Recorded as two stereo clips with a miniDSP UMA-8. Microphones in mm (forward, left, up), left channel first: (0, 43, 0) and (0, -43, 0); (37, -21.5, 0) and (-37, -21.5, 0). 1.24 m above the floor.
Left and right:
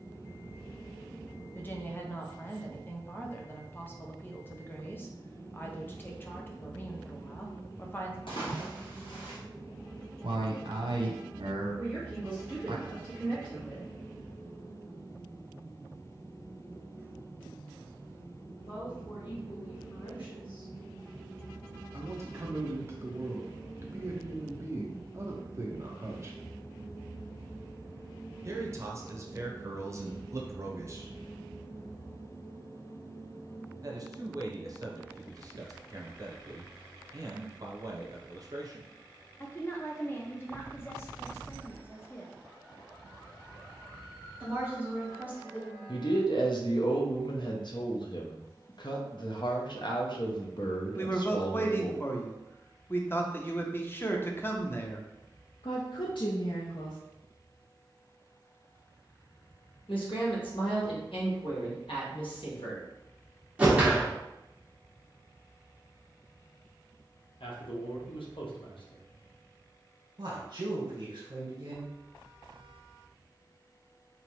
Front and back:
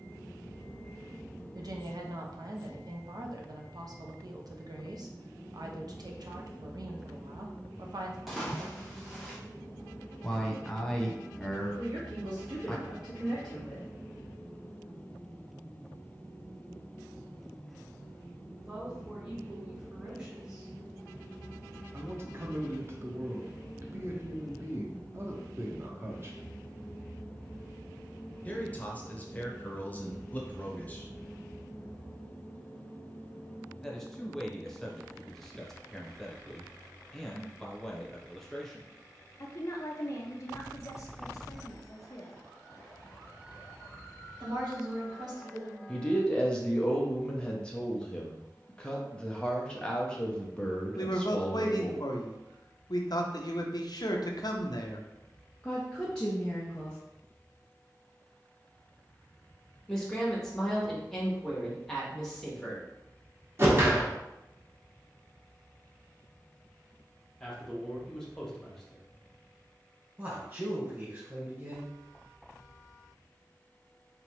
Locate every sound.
1.6 s a woman speaking: 155° left, 0.7 m
8.3 s a splash: 95° left, 1.2 m
10.2 s a man speaking: 80° right, 0.8 m
11.8 s a woman speaking: 165° left, 1.5 m
18.6 s a woman speaking: 100° left, 1.7 m
21.9 s a man speaking: 140° right, 0.8 m
28.4 s a man speaking: 60° right, 0.7 m
33.8 s a man speaking: 85° right, 0.8 m
39.4 s a woman speaking: 35° left, 0.5 m
44.4 s a woman speaking: 160° right, 1.3 m
45.9 s a man speaking: 75° left, 0.7 m
51.0 s a man speaking: 25° left, 0.6 m
55.6 s a woman speaking: 80° left, 0.6 m
59.9 s a man speaking: 85° left, 1.3 m
63.6 s a whoosh: 155° right, 0.9 m
67.4 s a man speaking: 85° left, 1.0 m
70.2 s a man speaking: 115° right, 1.5 m